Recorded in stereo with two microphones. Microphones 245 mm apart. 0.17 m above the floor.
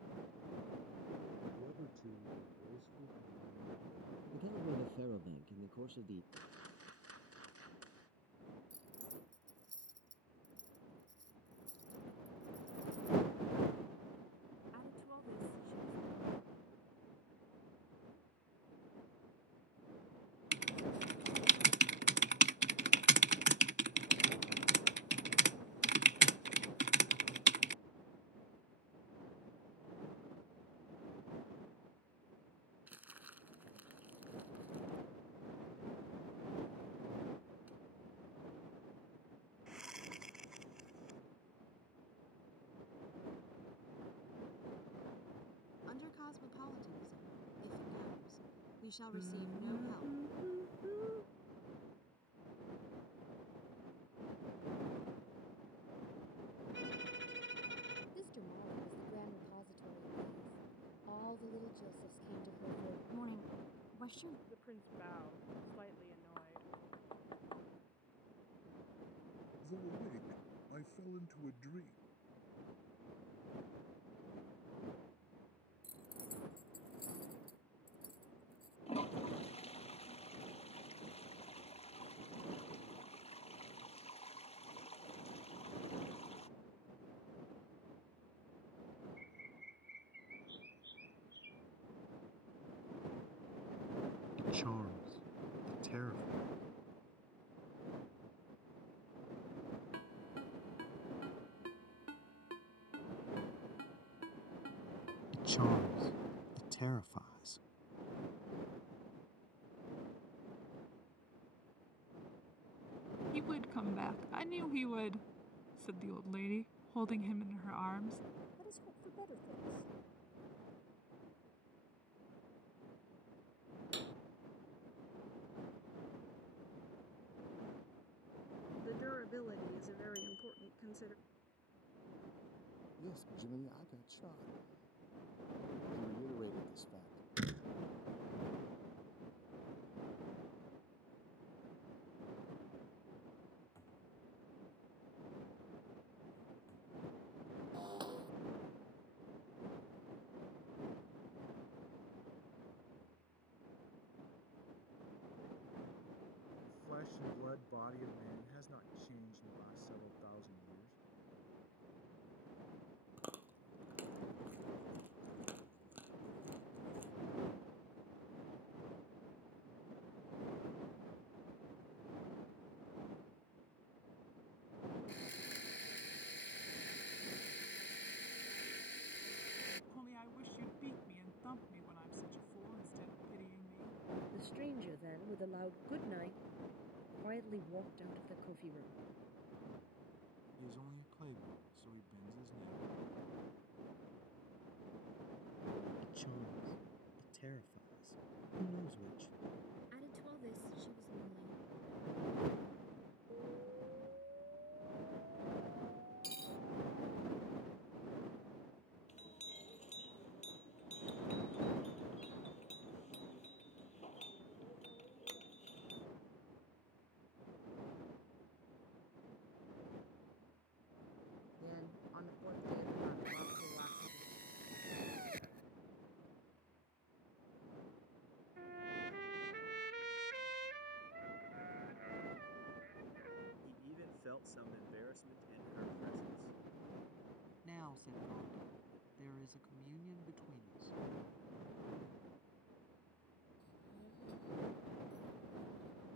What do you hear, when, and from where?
1.5 s a man speaking: 55° right (ahead or behind); by 4.2 s 40° right (ahead or behind)
4.3 s a man speaking: 75° right (ahead or behind)
6.3 s a whoosh: 70° right (ahead or behind)
8.7 s keys jangling: 80° right
14.7 s a woman speaking: 80° right
20.5 s writing: 45° right (ahead or behind)
32.9 s crumpling: 5° right (ahead or behind)
39.7 s a whoosh: centre (ahead or behind)
45.9 s a woman speaking: 15° left (ahead or behind)
49.1 s singing: 15° right (ahead or behind)
56.7 s a violin: 50° right (ahead or behind)
58.1 s a woman speaking: 35° left (ahead or behind)
63.1 s a woman speaking: 20° left (ahead or behind)
64.5 s a woman speaking: 10° left (ahead or behind)
66.4 s knocking: 20° left (ahead or behind)
69.6 s a man speaking: 45° left (ahead or behind)
75.8 s keys jangling: 40° left (ahead or behind)
78.9 s a toilet flushing: 25° left (ahead or behind)
89.2 s a bird: 45° right (ahead or behind)
94.4 s a man speaking: 5° right (ahead or behind)
99.9 s a ringtone: 85° right
105.3 s a man speaking: 20° left (ahead or behind)
113.3 s a woman speaking: 5° left (ahead or behind)
118.6 s a woman speaking: 20° left (ahead or behind)
123.9 s a clap: 50° right (ahead or behind)
128.8 s a woman speaking: 10° left (ahead or behind)
130.2 s a clink: 35° left (ahead or behind)
133.0 s a man speaking: 15° left (ahead or behind)
137.4 s a door slam: 60° right (ahead or behind)
143.8 s a cupboard door: 10° left (ahead or behind)
147.7 s breaking glass: 20° right (ahead or behind)
156.7 s a man speaking: 60° left (ahead or behind)
163.2 s chewing: 5° right (ahead or behind)
175.1 s sawing: 50° left (ahead or behind)
179.9 s a woman speaking: 10° left (ahead or behind)
184.3 s a woman speaking: 35° right (ahead or behind)
190.6 s a man speaking: 20° right (ahead or behind)
196.0 s a man speaking: 35° left (ahead or behind)
199.9 s a woman speaking: 50° right (ahead or behind)
203.3 s an explosion: 45° right (ahead or behind)
206.2 s cutlery clinking: 40° left (ahead or behind)
209.1 s a clink: 30° left (ahead or behind)
215.3 s a clap: 70° right (ahead or behind)
221.6 s a woman speaking: 70° right (ahead or behind)
223.2 s a scream: 40° right (ahead or behind)
228.6 s a trumpet: 45° right (ahead or behind)
233.6 s a man speaking: 75° right (ahead or behind)
237.6 s a woman speaking: 5° right (ahead or behind)
243.6 s a child speaking: 40° left (ahead or behind)